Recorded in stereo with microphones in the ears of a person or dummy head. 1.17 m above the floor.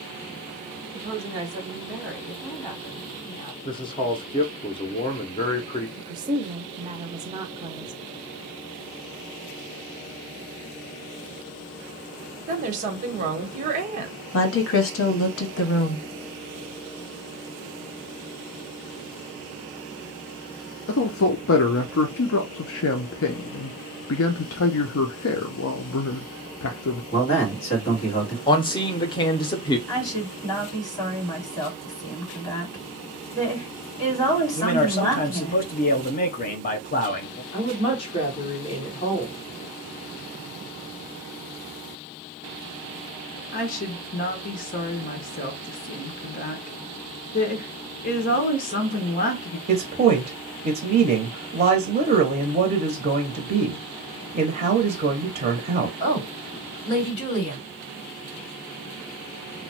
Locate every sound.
0.9 s a woman speaking: 40° right (ahead or behind), 1.1 m; by 3.5 s 25° left (ahead or behind), 1.8 m
3.6 s a man speaking: 20° left (ahead or behind), 0.7 m
6.0 s a woman speaking: 25° right (ahead or behind), 0.6 m
12.5 s a woman speaking: 40° right (ahead or behind), 1.0 m
14.3 s a woman speaking: 60° left (ahead or behind), 0.9 m
20.9 s a man speaking: 65° left (ahead or behind), 0.5 m
27.1 s a man speaking: 35° left (ahead or behind), 1.6 m
28.5 s a man speaking: 20° left (ahead or behind), 0.5 m
29.9 s a woman speaking: 20° left (ahead or behind), 2 m
34.5 s a man speaking: 40° left (ahead or behind), 0.7 m
37.5 s a woman speaking: 30° left (ahead or behind), 1.7 m
43.5 s a woman speaking: 40° left (ahead or behind), 1.1 m
49.7 s a man speaking: 30° right (ahead or behind), 0.7 m
56.0 s a woman speaking: 35° left (ahead or behind), 2 m